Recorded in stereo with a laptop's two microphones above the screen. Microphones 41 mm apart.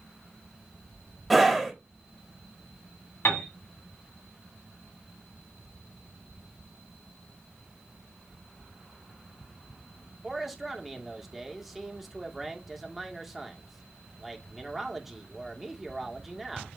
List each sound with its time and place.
1.3 s a scream: centre (ahead or behind), 3 m
3.2 s a piano: 60° left (ahead or behind), 2.5 m
10.2 s a man speaking: 5° right (ahead or behind), 2 m